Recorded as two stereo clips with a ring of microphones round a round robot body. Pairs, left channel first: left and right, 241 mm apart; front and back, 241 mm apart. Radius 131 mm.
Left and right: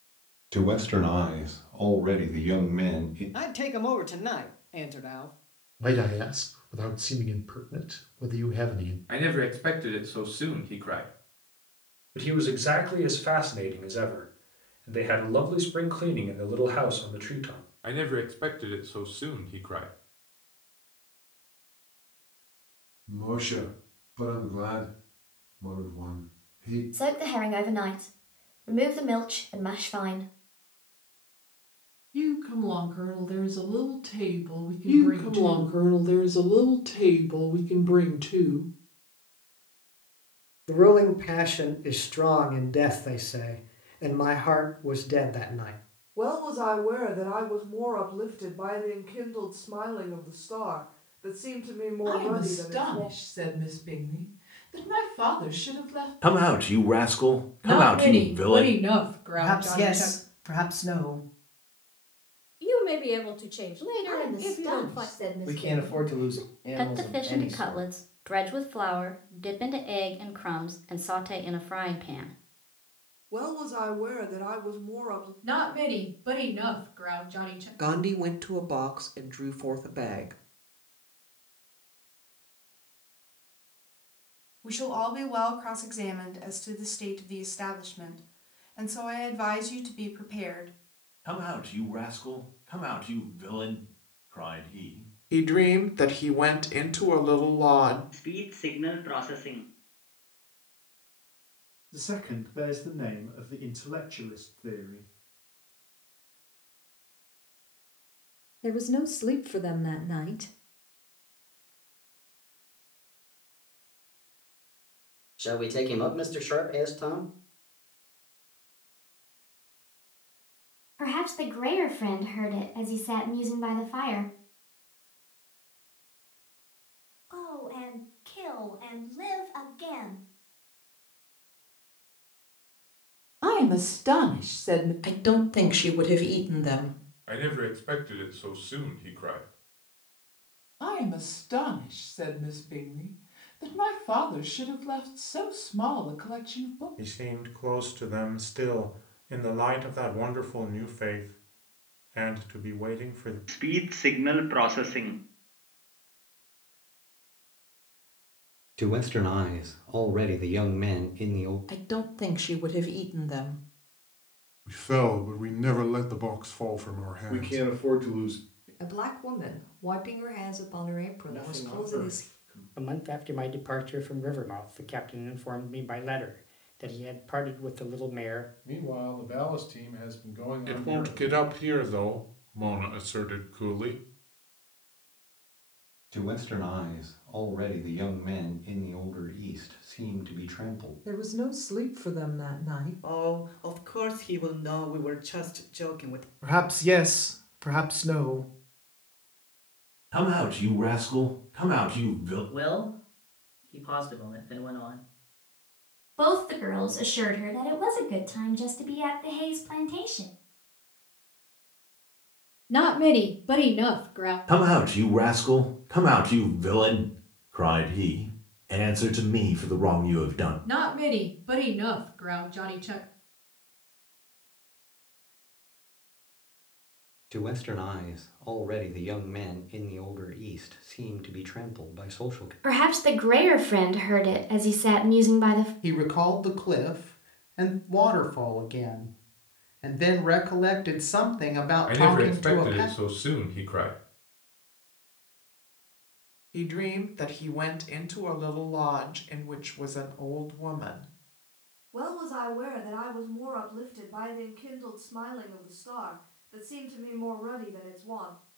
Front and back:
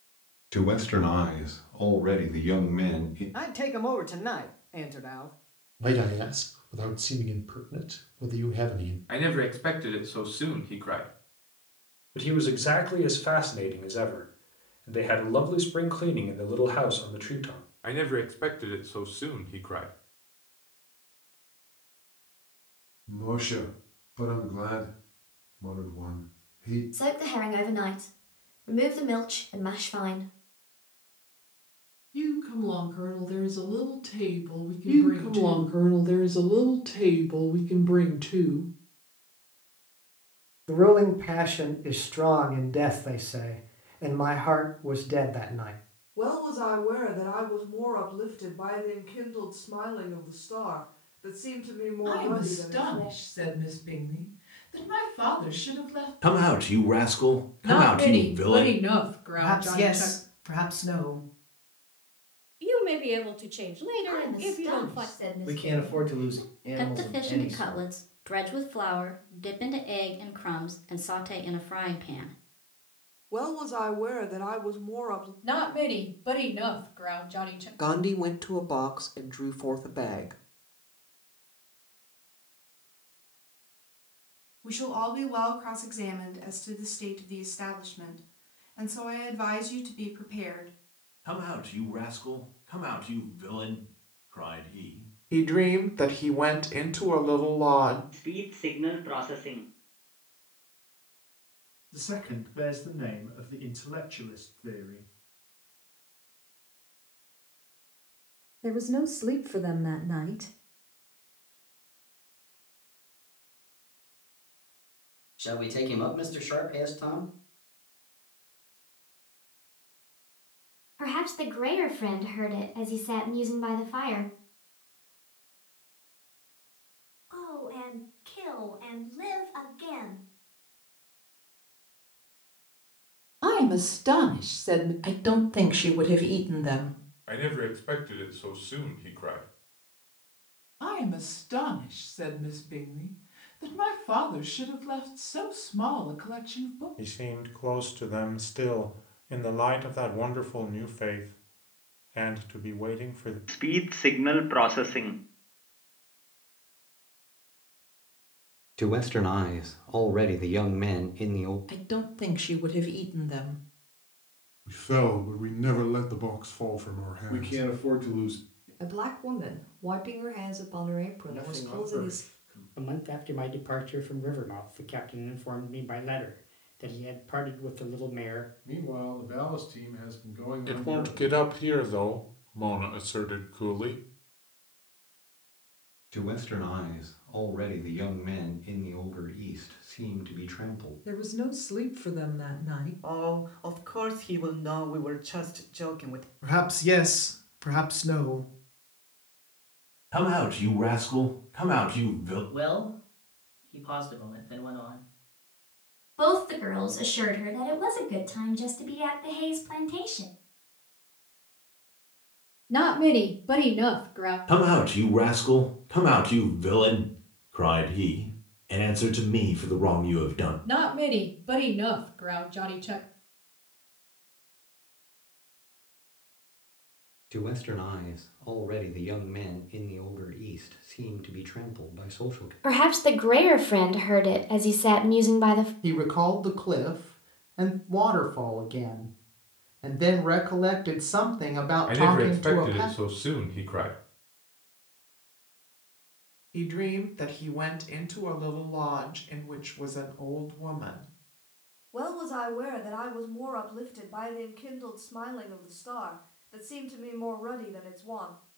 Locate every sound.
0.5 s a man speaking: 25° right, 1.3 m; by 3.2 s 30° right, 4 m
3.3 s a man speaking: 75° left, 0.8 m
5.8 s a man speaking: 170° right, 1.0 m
9.1 s a man speaking: 40° right, 3 m
12.2 s a man speaking: 55° right, 2 m
17.8 s a man speaking: 65° right, 1.2 m
23.1 s a man speaking: 60° right, 3 m
26.9 s a woman speaking: 5° right, 2 m
32.1 s a woman speaking: 5° right, 5 m
34.9 s a woman speaking: 80° left, 1.1 m
40.7 s a man speaking: 100° left, 1.1 m
46.2 s a woman speaking: 10° right, 1.3 m
52.0 s a woman speaking: 40° right, 5 m
56.2 s a man speaking: 10° left, 0.9 m
57.6 s a woman speaking: 25° right, 3 m
59.4 s a man speaking: 15° left, 2.5 m
62.6 s a woman speaking: 150° left, 0.8 m
64.1 s a woman speaking: 10° right, 4.5 m
65.5 s a man speaking: 20° left, 3 m
66.8 s a woman speaking: 10° right, 1.1 m
73.3 s a woman speaking: 85° right, 1.1 m
75.4 s a woman speaking: 65° right, 3 m
77.8 s a woman speaking: 65° right, 0.9 m
84.6 s a woman speaking: straight ahead, 2.5 m
91.2 s a man speaking: 5° left, 3 m
95.3 s a woman speaking: 80° left, 1.0 m
98.1 s a man speaking: 110° left, 1.5 m
101.9 s a man speaking: 15° right, 4.5 m
108.6 s a woman speaking: 110° left, 0.8 m
115.4 s a man speaking: 5° left, 5 m
121.0 s a woman speaking: 10° left, 3 m
127.3 s a woman speaking: 15° left, 4 m
133.4 s a woman speaking: 150° right, 0.9 m
135.0 s a woman speaking: 100° left, 1.2 m
137.3 s a man speaking: 45° right, 2.5 m
140.8 s a woman speaking: 20° left, 3 m
147.0 s a man speaking: 55° right, 1.3 m
153.5 s a man speaking: 80° right, 0.9 m
158.8 s a man speaking: 85° right, 1.2 m
161.7 s a woman speaking: 25° left, 1.0 m
164.7 s a man speaking: 5° right, 1.1 m
167.3 s a man speaking: straight ahead, 4.5 m
168.8 s a woman speaking: 130° left, 1.1 m
171.3 s a man speaking: straight ahead, 3.5 m
172.8 s a man speaking: straight ahead, 1.1 m
178.7 s a man speaking: 40° left, 1.6 m
180.7 s a man speaking: 65° right, 1.1 m
186.1 s a man speaking: 20° right, 3 m
191.1 s a woman speaking: 20° right, 1.4 m
193.0 s a man speaking: 95° left, 1.1 m
196.4 s a man speaking: 10° right, 1.0 m
200.1 s a man speaking: 80° right, 2.5 m
202.5 s a man speaking: 10° left, 5 m
206.2 s a woman speaking: 10° right, 5 m
212.7 s a woman speaking: 60° left, 0.8 m
214.5 s a man speaking: 30° right, 1.1 m
220.7 s a woman speaking: 120° right, 2.5 m
227.3 s a man speaking: 5° left, 1.4 m
232.6 s a woman speaking: 65° right, 1.2 m
235.8 s a woman speaking: 115° left, 1.1 m
241.9 s a man speaking: 90° left, 1.5 m
246.5 s a woman speaking: 55° left, 1.5 m
251.9 s a woman speaking: 80° right, 2 m